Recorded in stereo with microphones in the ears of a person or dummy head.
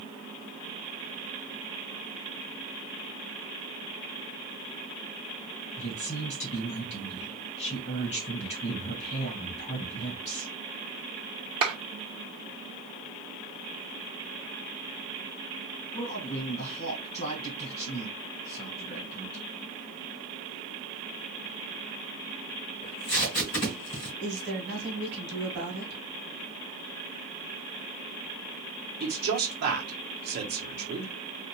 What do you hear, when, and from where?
5.8 s a woman speaking: 30° left (ahead or behind), 1.4 m
11.6 s a clap: 35° right (ahead or behind), 1.0 m
15.9 s a man speaking: 30° left (ahead or behind), 1.4 m
22.8 s tape being pulled: 45° left (ahead or behind), 1.6 m
24.2 s a woman speaking: 55° right (ahead or behind), 1.2 m
29.0 s a man speaking: 55° right (ahead or behind), 0.9 m